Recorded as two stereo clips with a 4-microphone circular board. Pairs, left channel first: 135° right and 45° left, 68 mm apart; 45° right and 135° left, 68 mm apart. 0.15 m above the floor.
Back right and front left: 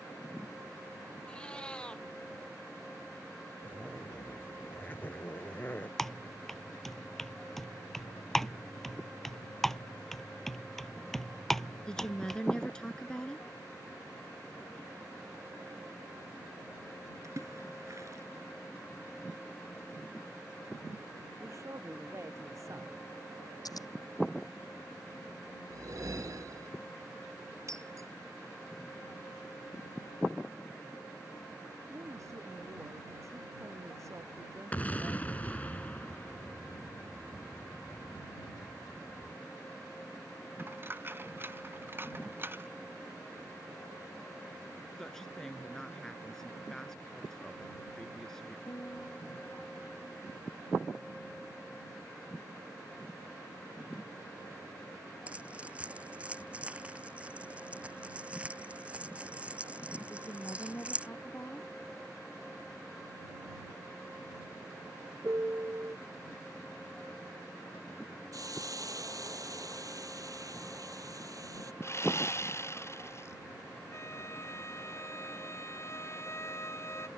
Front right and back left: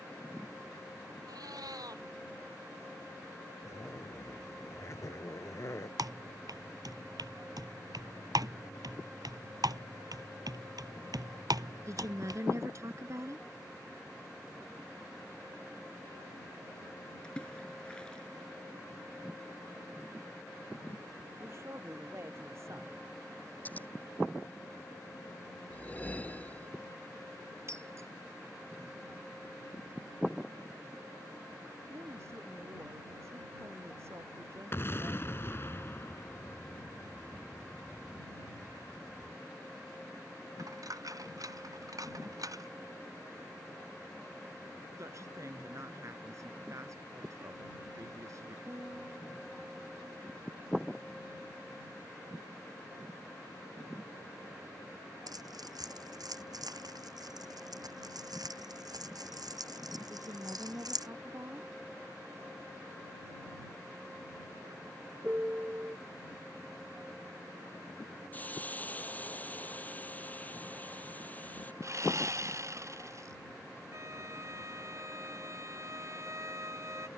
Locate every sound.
1.3 s a cat meowing: 150° left
3.6 s a zipper: 80° right
6.0 s typing on a keyboard: 140° left
11.9 s a woman speaking: 150° left
17.2 s a splash: 25° left
21.4 s a man speaking: 85° left
23.6 s scissors: 110° right
25.7 s a whoosh: 20° left
27.7 s breaking glass: 90° left
31.9 s a woman speaking: 85° left
34.7 s an explosion: 75° right
40.6 s a dropped coin: 105° left
45.0 s a woman speaking: 145° left
48.7 s a guitar: 175° right
55.3 s keys jangling: 120° left
60.1 s a woman speaking: 170° left
65.2 s a piano: 75° left
68.3 s a hiss: 20° left
71.8 s sawing: 175° left
73.9 s a violin: 175° left